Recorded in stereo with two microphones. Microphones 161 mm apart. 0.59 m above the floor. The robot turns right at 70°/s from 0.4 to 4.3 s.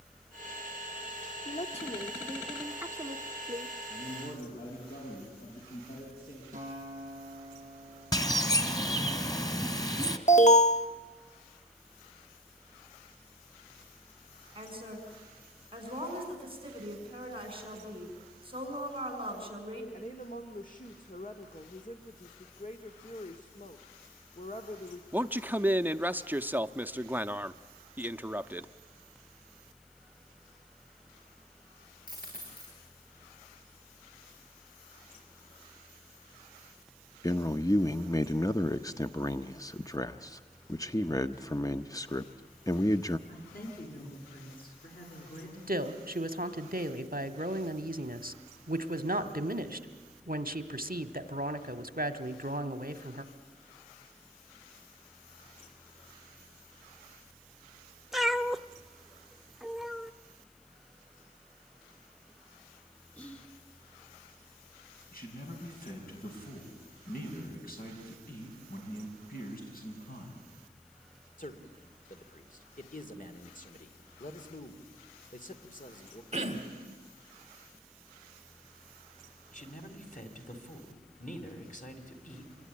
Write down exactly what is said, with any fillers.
Looked to me to be even absolutely... Answer, as long as the festivity of paradise shall be, so long our love shall reign. And in among the shoots heretical, whose impetus with greater fury smoke, wherever the... Won't you come in and rest yourself, Mister Glenarm? He interrupted. General Ewing made another extemporaneous address, which he read from manuscript, and we adjourned. Thank you, for having a great... Still, she was haunted daily by a growing uneasiness, which was not diminished when she perceived that Veronica was gradually drawing away from her. Should never be fed to the full, neither excited to eat when he appears disinclined. Certainly, said the priest. It is a man in extremity. Let us move. They set themselves in work. Should never be fed to the full, neither excited to eat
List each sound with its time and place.
1.4 s a woman speaking: 100° left, 1.1 m; by 3.8 s 100° right, 1.1 m
3.9 s a man speaking: 55° left (ahead or behind), 5 m; by 6.4 s 80° left, 5 m
6.5 s a guitar: 50° right (ahead or behind), 6 m
8.1 s a bird: 25° left (ahead or behind), 1.6 m
10.3 s an alarm: 45° left (ahead or behind), 0.8 m
14.6 s a woman speaking: 35° right (ahead or behind), 6 m
19.9 s a woman speaking: 55° left (ahead or behind), 1.4 m
25.1 s a man speaking: 10° right (ahead or behind), 0.6 m
32.1 s a dropped coin: 70° left (ahead or behind), 8 m
37.2 s a man speaking: 20° left (ahead or behind), 0.7 m
43.3 s a woman speaking: 70° left (ahead or behind), 8.5 m
45.7 s a woman speaking: 60° right (ahead or behind), 1.3 m
58.1 s a cat meowing: centre (ahead or behind), 0.6 m
63.2 s whispering: 10° left (ahead or behind), 1.3 m
65.1 s a man speaking: 65° left (ahead or behind), 5.5 m
71.4 s a man speaking: 55° left (ahead or behind), 2.0 m
76.3 s throat clearing: 45° right (ahead or behind), 2 m
79.5 s a man speaking: 55° left (ahead or behind), 3.5 m